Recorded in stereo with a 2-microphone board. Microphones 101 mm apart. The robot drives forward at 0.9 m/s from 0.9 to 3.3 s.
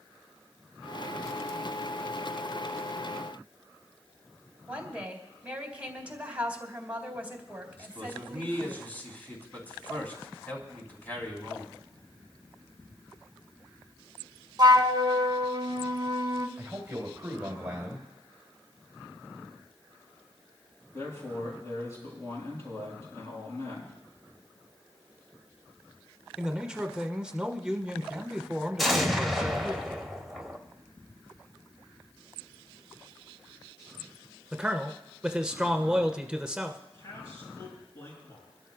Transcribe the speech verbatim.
One day, Mary came into the house where her mother was at work and said, "Dispose of me as you see fit, but first help me to carry you home." I hope you'll approve, Uncle Adam. Therefore, there is but one intellect in all men. In the nature of things, no union can be formed except for separation. The colonel, with his strong loyalty to the South,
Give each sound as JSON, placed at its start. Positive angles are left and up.
{"t": 4.7, "sound": "a woman speaking", "side_deg": -15, "distance_m": 1.9}
{"t": 7.8, "sound": "a man speaking", "side_deg": 15, "distance_m": 3.0}
{"t": 14.6, "sound": "a flute", "side_deg": -45, "distance_m": 0.8}
{"t": 16.6, "sound": "a man speaking", "side_deg": -15, "distance_m": 2.0}
{"t": 20.9, "sound": "a man speaking", "side_deg": 30, "distance_m": 8.5}
{"t": 26.4, "sound": "a man speaking", "side_deg": -10, "distance_m": 1.0}
{"t": 28.8, "sound": "an explosion", "side_deg": 0, "distance_m": 1.4}
{"t": 34.5, "sound": "a man speaking", "side_deg": -10, "distance_m": 1.0}
{"t": 36.9, "sound": "a man speaking", "side_deg": 35, "distance_m": 8.5}